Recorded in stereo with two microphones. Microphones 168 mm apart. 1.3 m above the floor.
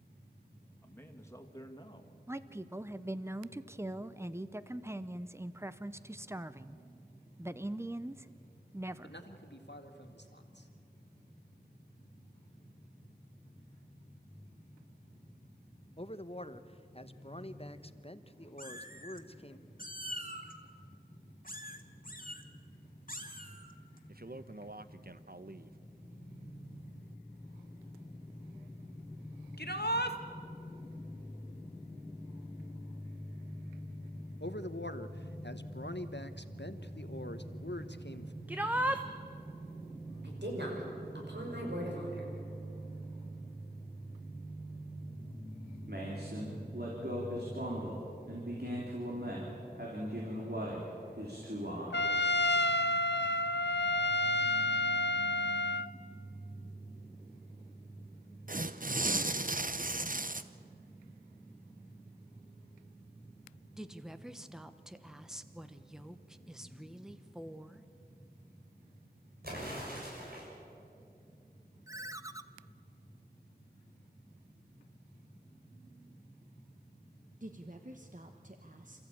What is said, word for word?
A man is out there now. White people have been known to kill and eat their companions in preference to starving. But Indians, never. But nothing could be farther from his thoughts. Over the water, as brawny backs bent to the oars, the words came. If you'll open the lock again, I'll leave. Get off! Over the water, as brawny backs bent to the oars, words came. Get off! I did not, upon my word of honor. Mason let go of his bundle and began to lament, having given away his two arms. Did you ever stop to ask what a yoke is really for? Did you ever stop to ask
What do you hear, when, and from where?
0.8 s a man speaking: 10° left (ahead or behind), 2 m; by 2.2 s 30° left (ahead or behind), 1.9 m
2.3 s a woman speaking: 15° right (ahead or behind), 0.7 m
9.0 s a man speaking: 85° left, 1.9 m
16.0 s a man speaking: 35° left (ahead or behind), 0.8 m
18.6 s a cat meowing: 55° left (ahead or behind), 1.8 m
24.1 s a man speaking: 60° right (ahead or behind), 0.8 m
29.6 s a shout: 70° left (ahead or behind), 1.8 m
34.4 s a man speaking: 85° left, 1.0 m
38.5 s a shout: 10° right (ahead or behind), 0.7 m
40.2 s a woman speaking: 85° right, 6 m
45.9 s a man speaking: 70° right (ahead or behind), 3.5 m
51.9 s a trumpet: 85° left, 0.6 m
58.5 s tearing paper: 50° right (ahead or behind), 0.8 m
63.8 s a woman speaking: 5° right (ahead or behind), 1.1 m
69.4 s an explosion: 60° right (ahead or behind), 7.5 m
71.9 s a ringtone: 20° right (ahead or behind), 0.7 m
77.4 s a woman speaking: 50° right (ahead or behind), 1.0 m